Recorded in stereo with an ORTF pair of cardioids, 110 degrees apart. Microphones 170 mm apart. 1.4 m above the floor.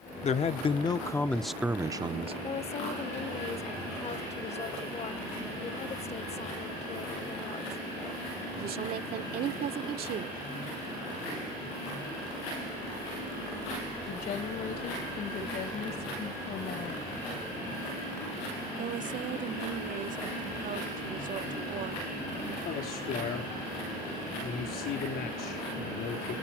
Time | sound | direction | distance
0.2 | a man speaking | 45° left | 1.0 m
2.4 | a woman speaking | 40° left | 1.1 m
8.6 | a woman speaking | 60° right | 1.1 m
14.1 | a woman speaking | 60° left | 2 m
18.8 | a woman speaking | 50° right | 0.8 m
22.6 | a man speaking | 65° left | 4 m